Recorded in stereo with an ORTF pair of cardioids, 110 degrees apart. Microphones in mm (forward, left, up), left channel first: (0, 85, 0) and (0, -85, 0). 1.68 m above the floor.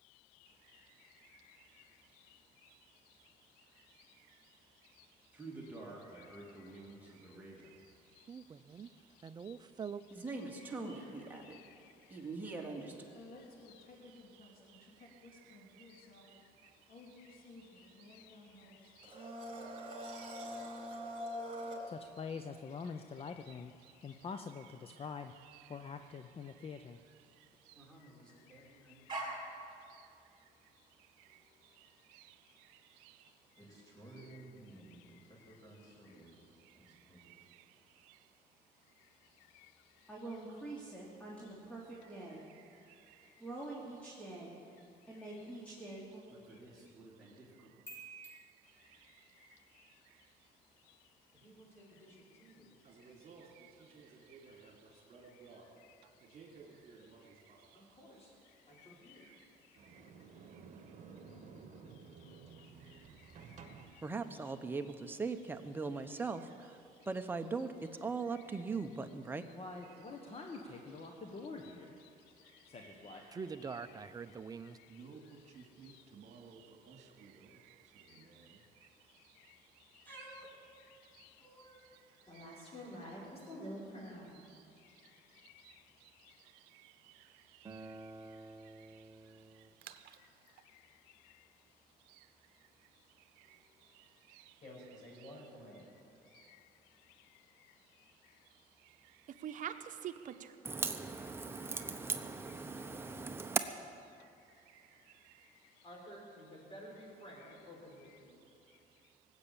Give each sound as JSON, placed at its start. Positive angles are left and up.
{"t": 5.3, "sound": "a man speaking", "azimuth_deg": -10, "distance_m": 2.5}
{"t": 8.3, "sound": "a woman speaking", "azimuth_deg": -25, "distance_m": 0.5}
{"t": 10.1, "sound": "a woman speaking", "azimuth_deg": -10, "distance_m": 2.5}
{"t": 13.1, "sound": "a woman speaking", "azimuth_deg": 55, "distance_m": 3.0}
{"t": 19.0, "sound": "a blender", "azimuth_deg": -35, "distance_m": 4.5}
{"t": 21.9, "sound": "a man speaking", "azimuth_deg": 35, "distance_m": 0.6}
{"t": 27.7, "sound": "a man speaking", "azimuth_deg": 5, "distance_m": 5.0}
{"t": 29.1, "sound": "a dog barking", "azimuth_deg": -30, "distance_m": 5.5}
{"t": 33.6, "sound": "a man speaking", "azimuth_deg": 20, "distance_m": 8.0}
{"t": 40.1, "sound": "a woman speaking", "azimuth_deg": 5, "distance_m": 3.0}
{"t": 46.3, "sound": "a man speaking", "azimuth_deg": -5, "distance_m": 3.5}
{"t": 47.9, "sound": "a chime", "azimuth_deg": 15, "distance_m": 5.0}
{"t": 51.3, "sound": "a man speaking", "azimuth_deg": 15, "distance_m": 6.0}
{"t": 52.8, "sound": "a man speaking", "azimuth_deg": -40, "distance_m": 3.5}
{"t": 57.7, "sound": "a man speaking", "azimuth_deg": 40, "distance_m": 5.5}
{"t": 59.8, "sound": "a sliding door", "azimuth_deg": -45, "distance_m": 1.6}
{"t": 64.0, "sound": "a woman speaking", "azimuth_deg": -10, "distance_m": 0.9}
{"t": 69.5, "sound": "a man speaking", "azimuth_deg": 35, "distance_m": 1.4}
{"t": 73.3, "sound": "a man speaking", "azimuth_deg": -20, "distance_m": 0.7}
{"t": 74.9, "sound": "a man speaking", "azimuth_deg": -45, "distance_m": 2.5}
{"t": 80.0, "sound": "a cat meowing", "azimuth_deg": 10, "distance_m": 4.5}
{"t": 82.3, "sound": "a woman speaking", "azimuth_deg": 35, "distance_m": 5.5}
{"t": 87.7, "sound": "a guitar", "azimuth_deg": -20, "distance_m": 1.1}
{"t": 89.8, "sound": "a splash", "azimuth_deg": -65, "distance_m": 0.9}
{"t": 94.6, "sound": "a man speaking", "azimuth_deg": 45, "distance_m": 7.0}
{"t": 99.3, "sound": "a woman speaking", "azimuth_deg": -50, "distance_m": 1.0}
{"t": 100.7, "sound": "a crack", "azimuth_deg": -15, "distance_m": 0.8}
{"t": 105.8, "sound": "a woman speaking", "azimuth_deg": 30, "distance_m": 5.5}